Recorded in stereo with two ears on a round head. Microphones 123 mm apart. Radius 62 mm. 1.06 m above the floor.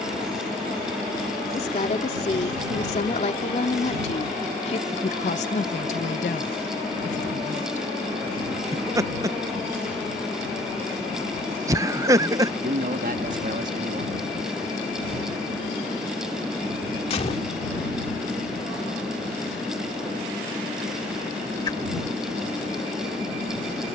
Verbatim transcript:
The scat of the sea seemed somewhat like the realm of Neptune. It would cost nothing to lay down, if you would like. You know that careless people.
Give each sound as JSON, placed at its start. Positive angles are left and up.
{"t": 1.5, "sound": "a woman speaking", "side_deg": 50}
{"t": 4.9, "sound": "a woman speaking", "side_deg": 60}
{"t": 8.7, "sound": "laughter", "side_deg": -25}
{"t": 12.6, "sound": "a man speaking", "side_deg": -65}
{"t": 17.1, "sound": "a gunshot", "side_deg": 50}
{"t": 21.6, "sound": "a whoosh", "side_deg": 30}